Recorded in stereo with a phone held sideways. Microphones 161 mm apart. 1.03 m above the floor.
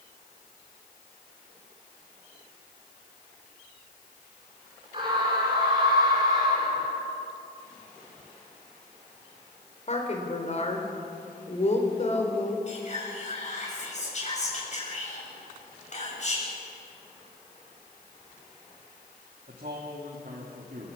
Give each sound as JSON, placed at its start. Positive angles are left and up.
{"t": 4.9, "sound": "a scream", "side_deg": -30, "distance_m": 3.0}
{"t": 9.9, "sound": "a woman speaking", "side_deg": 45, "distance_m": 3.5}
{"t": 12.7, "sound": "whispering", "side_deg": 45, "distance_m": 7.5}
{"t": 19.5, "sound": "a man speaking", "side_deg": -55, "distance_m": 2.5}